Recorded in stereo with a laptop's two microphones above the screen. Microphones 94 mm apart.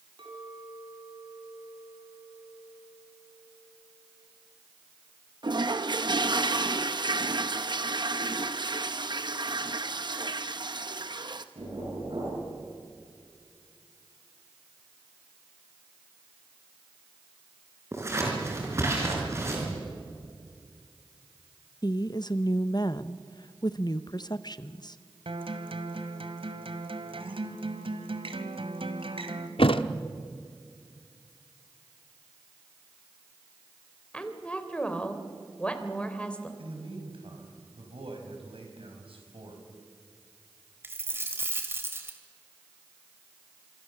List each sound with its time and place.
0.2 s a clink: 60° right (ahead or behind), 5 m
5.4 s a toilet flushing: 50° right (ahead or behind), 1.0 m
11.6 s knocking: 75° right (ahead or behind), 9.5 m
17.9 s scissors: 30° right (ahead or behind), 4.5 m
21.8 s a woman speaking: 50° left (ahead or behind), 0.6 m
25.2 s a guitar: 70° right (ahead or behind), 1.8 m
29.6 s a thud: 70° left (ahead or behind), 0.9 m
34.1 s a woman speaking: 10° left (ahead or behind), 3.5 m
36.6 s a man speaking: 75° right (ahead or behind), 5.5 m
40.8 s a dropped coin: 25° right (ahead or behind), 2 m